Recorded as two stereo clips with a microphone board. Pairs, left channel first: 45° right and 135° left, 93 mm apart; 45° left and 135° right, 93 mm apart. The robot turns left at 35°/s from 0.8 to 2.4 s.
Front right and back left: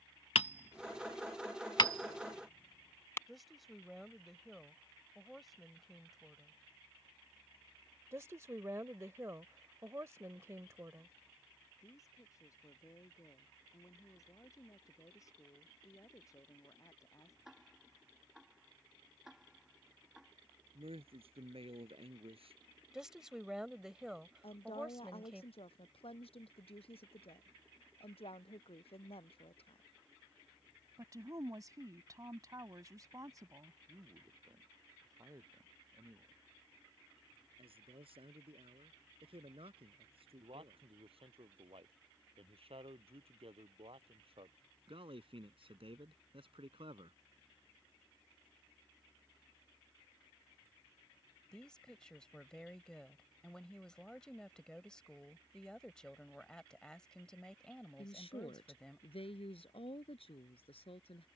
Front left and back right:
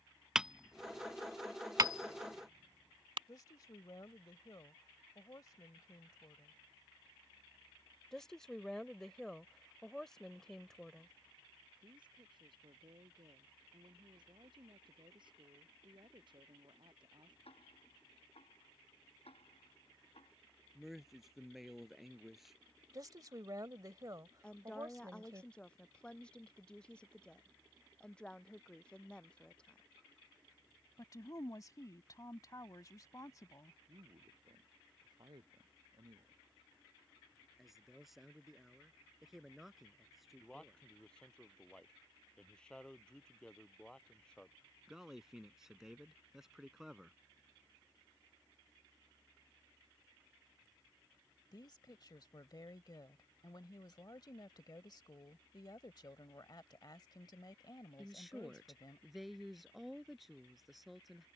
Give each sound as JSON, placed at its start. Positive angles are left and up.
{"t": 0.3, "sound": "hammering", "azimuth_deg": -50}
{"t": 3.3, "sound": "a woman speaking", "azimuth_deg": 45}
{"t": 8.1, "sound": "a woman speaking", "azimuth_deg": 125}
{"t": 11.8, "sound": "a woman speaking", "azimuth_deg": -100}
{"t": 17.4, "sound": "ticking", "azimuth_deg": 50}
{"t": 20.8, "sound": "a man speaking", "azimuth_deg": 135}
{"t": 22.9, "sound": "a woman speaking", "azimuth_deg": -145}
{"t": 24.4, "sound": "a woman speaking", "azimuth_deg": -35}
{"t": 31.0, "sound": "a woman speaking", "azimuth_deg": 90}
{"t": 33.9, "sound": "a man speaking", "azimuth_deg": -175}
{"t": 37.6, "sound": "a man speaking", "azimuth_deg": 135}
{"t": 40.4, "sound": "a man speaking", "azimuth_deg": 125}
{"t": 44.9, "sound": "a man speaking", "azimuth_deg": 140}
{"t": 51.5, "sound": "a woman speaking", "azimuth_deg": 35}
{"t": 58.0, "sound": "a woman speaking", "azimuth_deg": -45}